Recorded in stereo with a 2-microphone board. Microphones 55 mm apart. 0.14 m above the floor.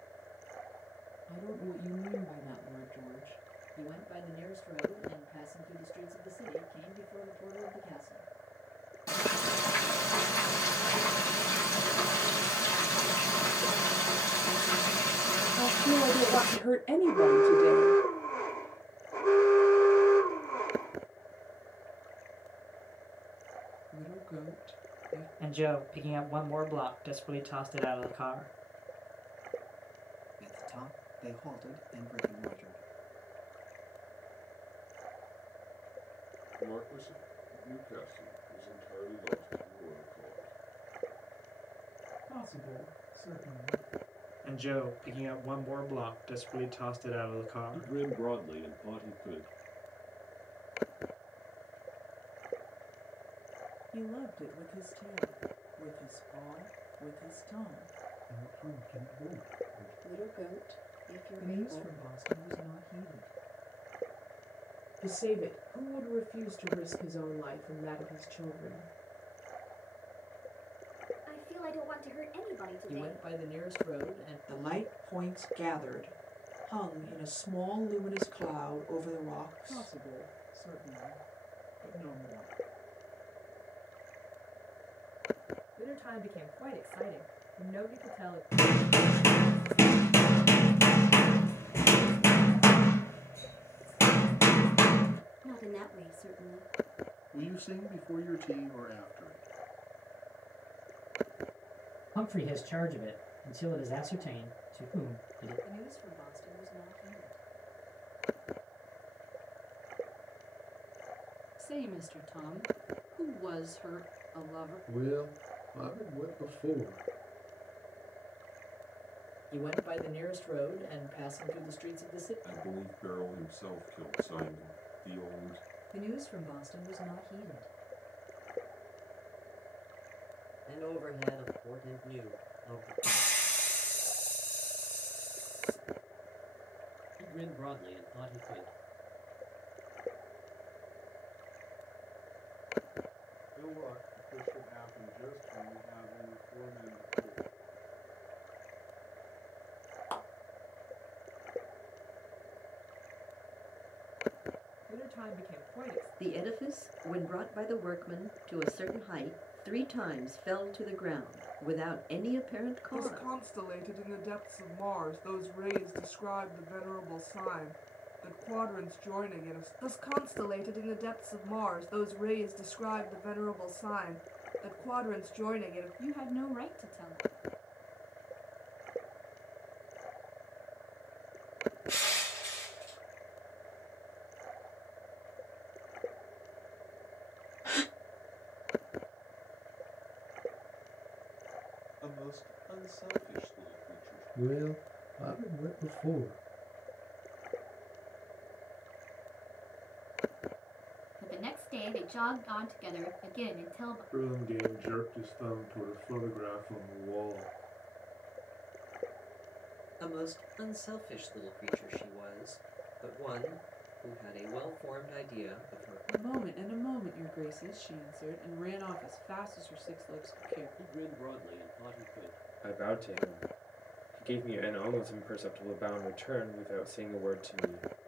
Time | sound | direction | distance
1.3 | a woman speaking | 40° left (ahead or behind) | 1.5 m
3.8 | a man speaking | 50° left (ahead or behind) | 1.9 m
9.1 | frying | 65° left (ahead or behind) | 4 m
15.6 | a woman speaking | 45° left (ahead or behind) | 3.5 m
17.0 | an alarm | 55° left (ahead or behind) | 3 m
23.9 | a woman speaking | 5° right (ahead or behind) | 1.0 m
25.4 | a man speaking | 20° right (ahead or behind) | 1.1 m
30.4 | a man speaking | 5° right (ahead or behind) | 1.2 m
36.6 | a man speaking | 35° left (ahead or behind) | 3 m
42.3 | a woman speaking | 35° left (ahead or behind) | 1.5 m
44.4 | a man speaking | centre (ahead or behind) | 1.7 m
47.7 | a man speaking | 30° left (ahead or behind) | 3.5 m
53.9 | a woman speaking | 30° left (ahead or behind) | 2.5 m
58.3 | a man speaking | 40° right (ahead or behind) | 1.5 m
60.0 | a woman speaking | 45° left (ahead or behind) | 3.5 m
61.4 | a woman speaking | 20° left (ahead or behind) | 2.5 m
65.0 | a woman speaking | 50° left (ahead or behind) | 2 m
71.3 | a woman speaking | 25° left (ahead or behind) | 1.4 m
72.9 | a man speaking | centre (ahead or behind) | 1.6 m
74.5 | a woman speaking | 20° left (ahead or behind) | 2 m
79.7 | a woman speaking | 35° left (ahead or behind) | 2.5 m
85.8 | a woman speaking | 35° right (ahead or behind) | 2.0 m
88.5 | hammering | 50° left (ahead or behind) | 0.7 m
95.4 | a woman speaking | centre (ahead or behind) | 1.1 m
97.3 | a man speaking | 35° left (ahead or behind) | 1.3 m
102.2 | a man speaking | 65° left (ahead or behind) | 3 m
105.6 | a woman speaking | 50° left (ahead or behind) | 4 m
111.6 | a woman speaking | centre (ahead or behind) | 1.7 m
114.9 | a man speaking | 25° right (ahead or behind) | 1.5 m
119.5 | a man speaking | 35° left (ahead or behind) | 3 m
122.4 | a man speaking | 45° left (ahead or behind) | 2.5 m
125.9 | a woman speaking | 5° left (ahead or behind) | 2 m
130.7 | a man speaking | 20° left (ahead or behind) | 1.4 m
133.0 | a hiss | 30° left (ahead or behind) | 3.5 m
137.2 | a man speaking | 5° right (ahead or behind) | 2 m
143.6 | a man speaking | 35° left (ahead or behind) | 3.5 m
150.1 | a clap | 30° left (ahead or behind) | 1.2 m
154.9 | a woman speaking | 15° right (ahead or behind) | 1.3 m
156.2 | a woman speaking | 15° right (ahead or behind) | 1.2 m
162.9 | a woman speaking | 25° left (ahead or behind) | 1.0 m
169.8 | a woman speaking | 20° left (ahead or behind) | 1.1 m
176.0 | a woman speaking | 20° left (ahead or behind) | 1.1 m
181.9 | crushing | 50° left (ahead or behind) | 3 m
187.6 | a gasp | 50° left (ahead or behind) | 2.5 m
192.0 | a man speaking | 40° left (ahead or behind) | 3 m
194.3 | a man speaking | 30° right (ahead or behind) | 1.7 m
201.2 | a woman speaking | 20° left (ahead or behind) | 1.3 m
204.1 | a man speaking | 10° right (ahead or behind) | 1.5 m
210.0 | a man speaking | 25° left (ahead or behind) | 2.5 m
216.1 | a woman speaking | centre (ahead or behind) | 1.5 m
220.8 | a man speaking | 55° left (ahead or behind) | 3 m
222.6 | a man speaking | 25° left (ahead or behind) | 2.5 m